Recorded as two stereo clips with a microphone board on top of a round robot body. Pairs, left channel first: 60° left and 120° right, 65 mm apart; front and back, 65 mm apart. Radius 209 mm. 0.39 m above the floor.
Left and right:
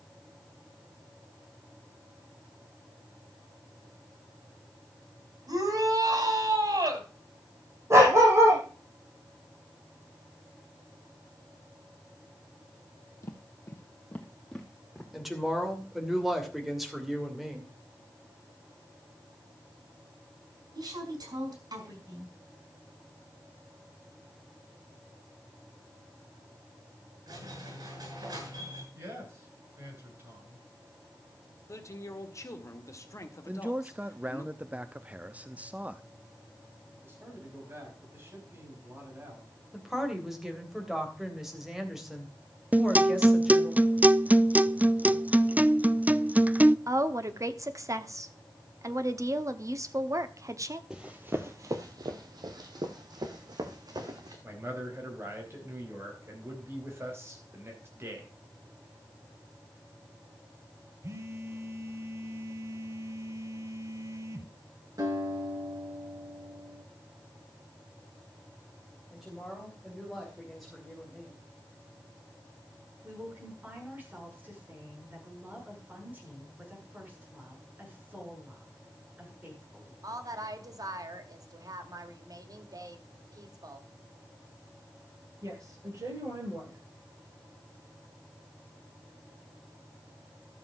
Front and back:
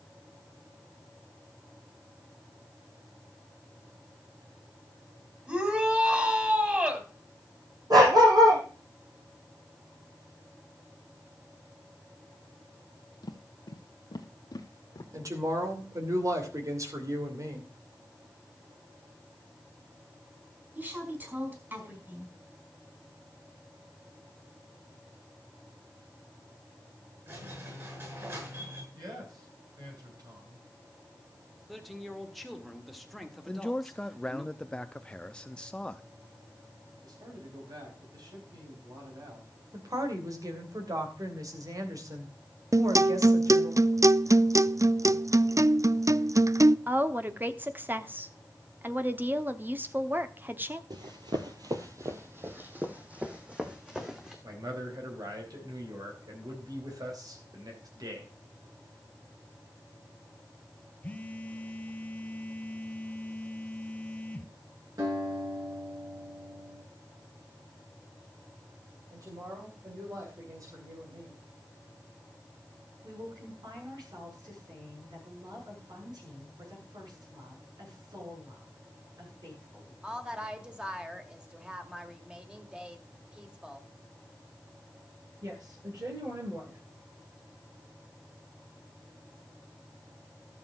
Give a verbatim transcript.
And tomorrow, a new life begins for you and me. You shall be told everything. Yes, answered Tom. Thirteen-year-old children with the strength of adults. Then George got round at the back of Harris and saw it. They started to go back, but the ship being blotted out. The party was given for Doctor and Missus Anderson. Or guests of General. Oh, what a great success. And what a deal of useful work had changed. My mother had arrived at New York and would be with us the next day. And tomorrow, a new life begins for you and me. We will confine ourselves to saying that the love of Fantine was a first love, a soul love, a faithful love. All that I desire is to have my remaining days peaceful. Yes, a genuine life.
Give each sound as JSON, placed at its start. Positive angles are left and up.
{"t": 5.5, "sound": "a shout", "azimuth_deg": -115, "distance_m": 3.5}
{"t": 7.9, "sound": "a dog barking", "azimuth_deg": -165, "distance_m": 6.0}
{"t": 13.2, "sound": "footsteps", "azimuth_deg": 20, "distance_m": 1.3}
{"t": 15.1, "sound": "a woman speaking", "azimuth_deg": 155, "distance_m": 3.0}
{"t": 20.8, "sound": "a woman speaking", "azimuth_deg": -125, "distance_m": 5.0}
{"t": 27.3, "sound": "a squeak", "azimuth_deg": -135, "distance_m": 6.5}
{"t": 28.9, "sound": "a man speaking", "azimuth_deg": -170, "distance_m": 9.5}
{"t": 31.7, "sound": "a man speaking", "azimuth_deg": 85, "distance_m": 2.0}
{"t": 33.5, "sound": "a man speaking", "azimuth_deg": -70, "distance_m": 0.9}
{"t": 37.0, "sound": "a man speaking", "azimuth_deg": -175, "distance_m": 5.0}
{"t": 39.7, "sound": "a woman speaking", "azimuth_deg": 155, "distance_m": 3.0}
{"t": 42.7, "sound": "a guitar", "azimuth_deg": 180, "distance_m": 0.6}
{"t": 46.9, "sound": "a woman speaking", "azimuth_deg": -130, "distance_m": 1.3}
{"t": 50.9, "sound": "running footsteps", "azimuth_deg": 160, "distance_m": 0.8}
{"t": 54.4, "sound": "a man speaking", "azimuth_deg": -170, "distance_m": 4.0}
{"t": 61.0, "sound": "a phone buzzing", "azimuth_deg": -70, "distance_m": 0.8}
{"t": 65.0, "sound": "a guitar", "azimuth_deg": -155, "distance_m": 9.5}
{"t": 69.1, "sound": "a woman speaking", "azimuth_deg": 150, "distance_m": 3.5}
{"t": 73.0, "sound": "a woman speaking", "azimuth_deg": 175, "distance_m": 7.0}
{"t": 80.0, "sound": "a woman speaking", "azimuth_deg": -105, "distance_m": 2.0}
{"t": 85.4, "sound": "a woman speaking", "azimuth_deg": -160, "distance_m": 9.5}